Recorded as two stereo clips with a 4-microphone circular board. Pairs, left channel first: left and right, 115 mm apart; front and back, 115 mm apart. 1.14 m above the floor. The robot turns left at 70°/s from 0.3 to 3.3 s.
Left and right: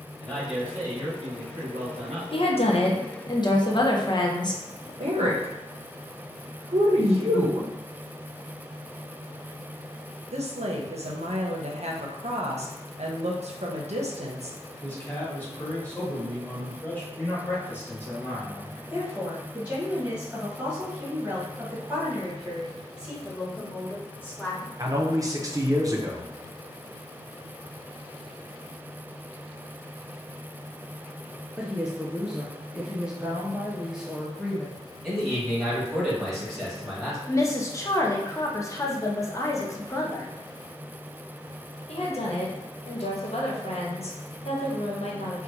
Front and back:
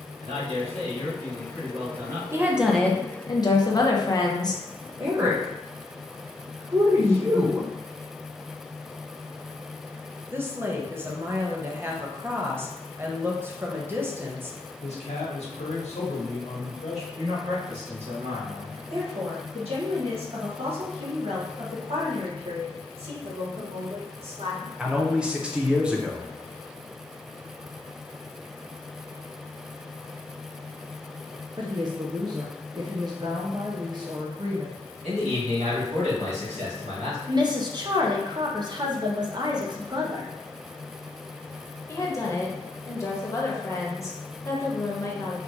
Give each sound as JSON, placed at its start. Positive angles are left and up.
{"t": 0.2, "sound": "a man speaking", "azimuth_deg": 10, "distance_m": 1.8}
{"t": 2.3, "sound": "a woman speaking", "azimuth_deg": 120, "distance_m": 0.7}
{"t": 5.0, "sound": "a woman speaking", "azimuth_deg": -120, "distance_m": 0.7}
{"t": 10.3, "sound": "a woman speaking", "azimuth_deg": -110, "distance_m": 0.7}
{"t": 14.8, "sound": "a man speaking", "azimuth_deg": 15, "distance_m": 1.1}
{"t": 17.2, "sound": "a man speaking", "azimuth_deg": 160, "distance_m": 1.7}
{"t": 18.9, "sound": "a woman speaking", "azimuth_deg": -170, "distance_m": 1.4}
{"t": 23.2, "sound": "a woman speaking", "azimuth_deg": 160, "distance_m": 1.2}
{"t": 24.8, "sound": "a man speaking", "azimuth_deg": -110, "distance_m": 0.6}
{"t": 31.6, "sound": "a woman speaking", "azimuth_deg": -170, "distance_m": 0.5}
{"t": 35.0, "sound": "a man speaking", "azimuth_deg": 180, "distance_m": 1.8}
{"t": 37.3, "sound": "a woman speaking", "azimuth_deg": 145, "distance_m": 0.6}
{"t": 41.9, "sound": "a woman speaking", "azimuth_deg": 65, "distance_m": 1.0}